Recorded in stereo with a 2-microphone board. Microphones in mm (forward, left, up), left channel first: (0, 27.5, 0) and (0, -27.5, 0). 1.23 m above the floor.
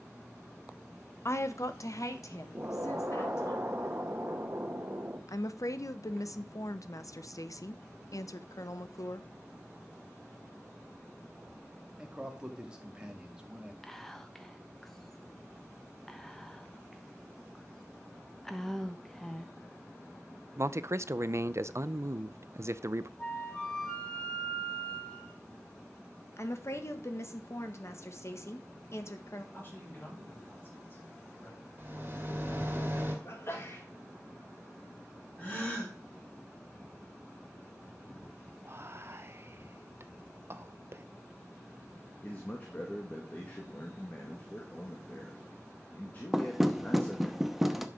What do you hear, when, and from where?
1.2 s a woman speaking: 50° left (ahead or behind), 0.9 m
2.5 s an explosion: 40° right (ahead or behind), 1.4 m
5.3 s a woman speaking: 80° left, 0.7 m
12.0 s a man speaking: 15° right (ahead or behind), 2.0 m
13.8 s whispering: 5° left (ahead or behind), 1.3 m
20.6 s a man speaking: 55° right (ahead or behind), 0.5 m
23.2 s a flute: 20° left (ahead or behind), 3 m
26.4 s a woman speaking: 55° left (ahead or behind), 1.5 m
29.5 s a man speaking: 35° left (ahead or behind), 7 m
31.8 s a rattle: 35° right (ahead or behind), 3.5 m
33.2 s a sneeze: 50° left (ahead or behind), 4 m
35.4 s a gasp: 25° left (ahead or behind), 5.5 m
38.6 s whispering: 50° right (ahead or behind), 1.0 m
42.2 s a man speaking: 30° left (ahead or behind), 1.9 m
46.3 s knocking: 5° right (ahead or behind), 0.9 m